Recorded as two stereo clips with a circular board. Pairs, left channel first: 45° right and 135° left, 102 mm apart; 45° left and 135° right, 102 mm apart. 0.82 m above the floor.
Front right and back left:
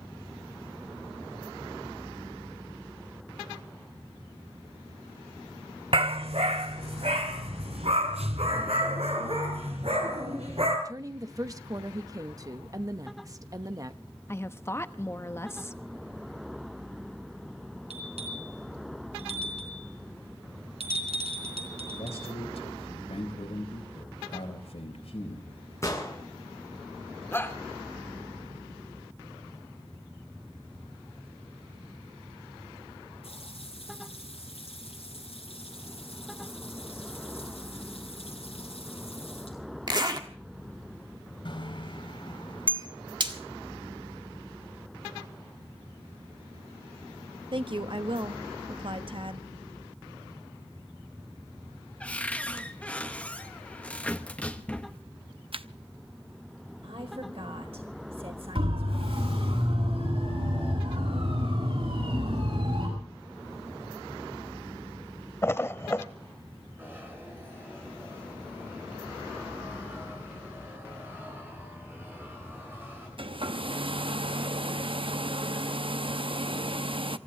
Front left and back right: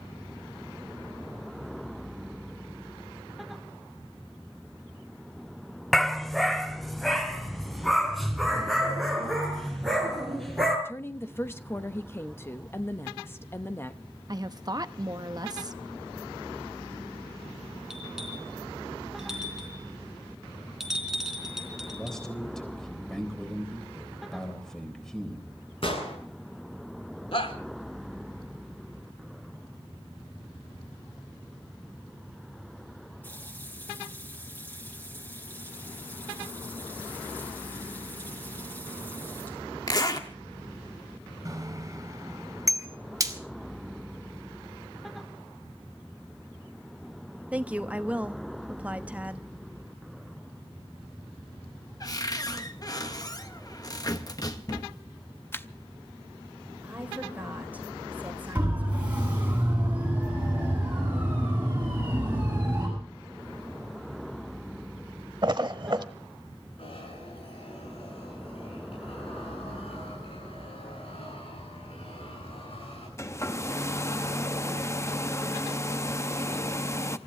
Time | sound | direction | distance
5.9 | a dog barking | 130° left | 0.6 m
10.8 | a woman speaking | 100° left | 1.0 m
14.3 | a woman speaking | 100° right | 1.0 m
17.9 | a bell | 140° left | 3.5 m
21.9 | a man speaking | 40° right | 3.5 m
25.8 | an explosion | 15° left | 9 m
27.3 | a shout | 20° left | 2.5 m
33.2 | a running tap | 30° right | 6 m
39.9 | a zipper | 90° left | 1.7 m
41.5 | a bicycle bell | 80° right | 3 m
43.2 | frying | 170° left | 1.6 m
47.5 | a woman speaking | 150° left | 0.9 m
52.0 | a cupboard door | 25° left | 1.1 m
55.5 | a camera shutter | 110° left | 0.6 m
56.8 | a woman speaking | 150° left | 4.5 m
58.5 | a siren | 150° left | 9.5 m
65.4 | a splash | 105° right | 0.9 m
66.8 | a zipper | 65° left | 9.5 m
73.2 | a hair dryer | 105° left | 0.6 m